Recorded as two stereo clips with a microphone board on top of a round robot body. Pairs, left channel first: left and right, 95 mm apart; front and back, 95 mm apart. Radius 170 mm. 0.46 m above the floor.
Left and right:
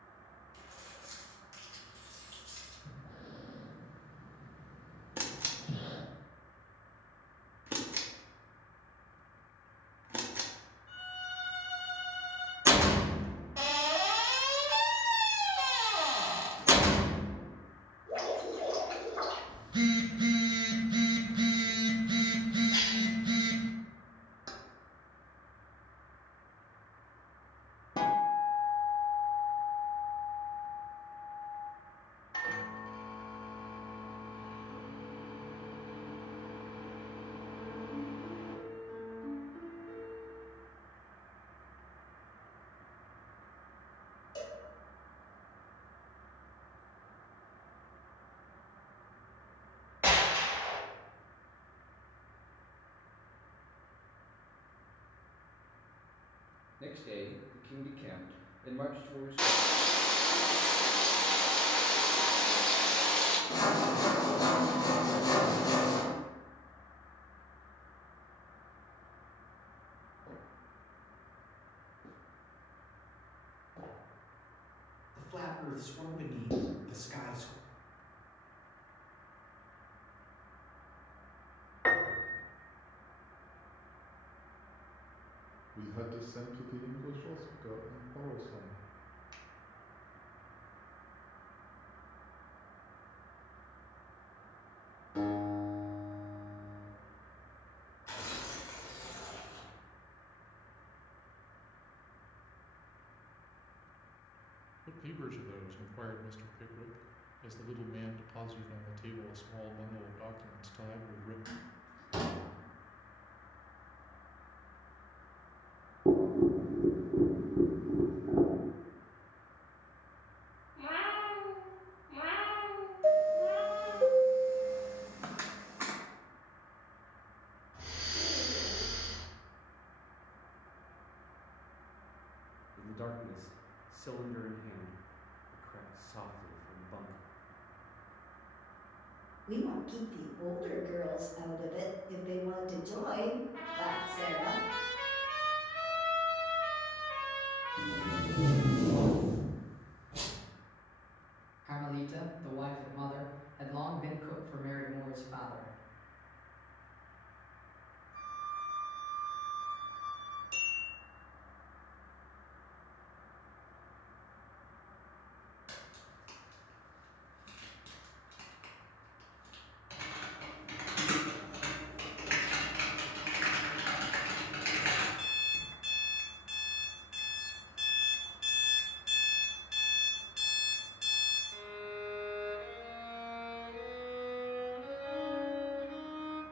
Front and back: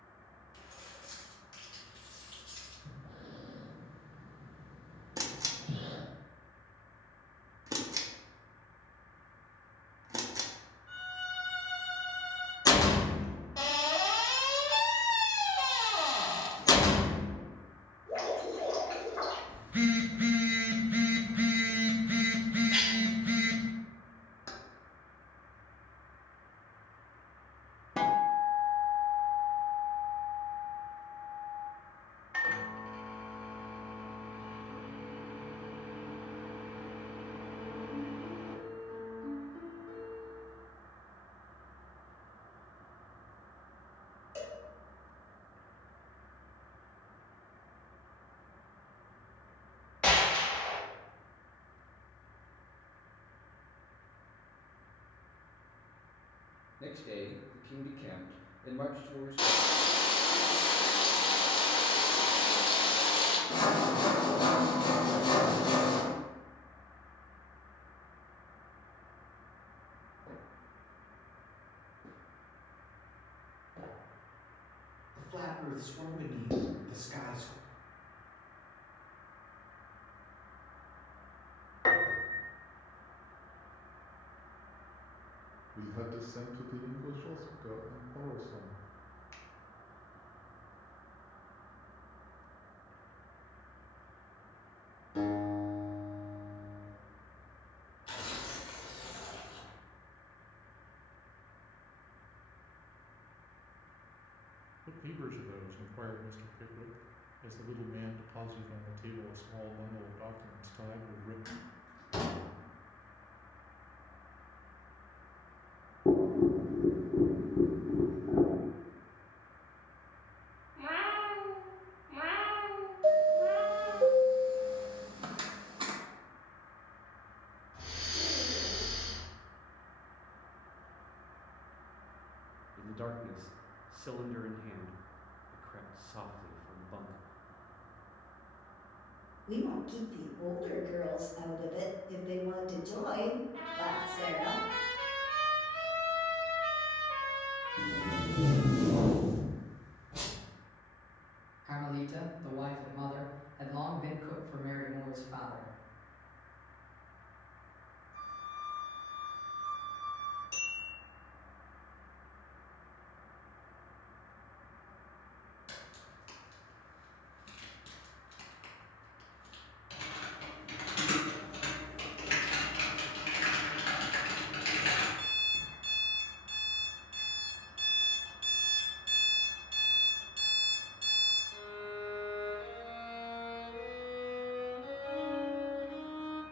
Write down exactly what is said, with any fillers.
Next day, the king decamped and marched towards Jerusalem. The flat earth swung beneath, the sky swung. We had to send to the Ingolstorp and borrow some. What papers are those? Inquired Mister Pickwick, as the little man deposited on the table a small bundle of documents tied with ribbon. In the darkness, cylinder in hand, I crept softly from the bunker. We won't keep the older girls out of it if they want to join, laughed Sarah. Carmelita, the wife of Mother, had long been cook for Mary Moore's father.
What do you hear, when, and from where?
0.5 s keys jangling: 45° right, 1.4 m; by 2.8 s 30° right, 2.5 m
2.9 s breathing: 165° left, 0.7 m
5.2 s a camera shutter: 150° right, 0.7 m
10.9 s a violin: 85° left, 0.5 m
12.7 s a door slam: 35° right, 0.9 m
18.1 s dripping: 55° right, 1.9 m
19.5 s a phone buzzing: 115° right, 0.6 m
22.7 s a cough: 100° left, 0.9 m
24.5 s keys jangling: 55° right, 0.8 m
28.0 s a guitar: 85° left, 0.8 m
32.3 s a microwave: 105° left, 0.9 m
37.6 s a piano: 170° left, 1.3 m
44.4 s a cowbell: 120° left, 1.2 m
50.0 s a gunshot: 65° right, 1.4 m
56.8 s a man speaking: 35° right, 0.8 m
59.4 s frying: 10° left, 0.8 m
63.5 s sawing: 40° left, 0.6 m
70.3 s footsteps: 45° left, 1.0 m; by 74.0 s 175° left, 1.3 m
75.2 s a man speaking: 175° left, 1.7 m
76.5 s writing: 105° left, 1.3 m
81.8 s a piano: 20° left, 0.9 m
85.8 s a man speaking: 140° right, 0.7 m
89.3 s a finger snap: 55° right, 0.9 m
95.2 s a guitar: 10° left, 1.6 m
98.1 s tearing paper: 25° left, 0.7 m
104.9 s a man speaking: 175° left, 0.7 m
111.5 s a door slam: 50° right, 1.4 m
116.0 s tapping: 45° right, 0.6 m
120.8 s a cat meowing: 110° left, 1.0 m
123.0 s a chime: 155° right, 0.6 m
127.7 s breathing: 15° right, 1.6 m
132.8 s a man speaking: 110° left, 0.7 m
139.5 s a woman speaking: 15° right, 1.8 m
143.5 s a trumpet: 170° left, 1.0 m
147.8 s tape being pulled: 95° right, 0.8 m
151.7 s a man speaking: 155° right, 1.7 m
158.1 s a flute: 40° left, 0.9 m
160.5 s a bell: 55° right, 1.9 m
165.7 s a crack: 20° right, 0.8 m
169.9 s typing on a keyboard: 25° right, 0.7 m
175.2 s an alarm clock: 175° right, 1.1 m
181.5 s a violin: 15° right, 0.8 m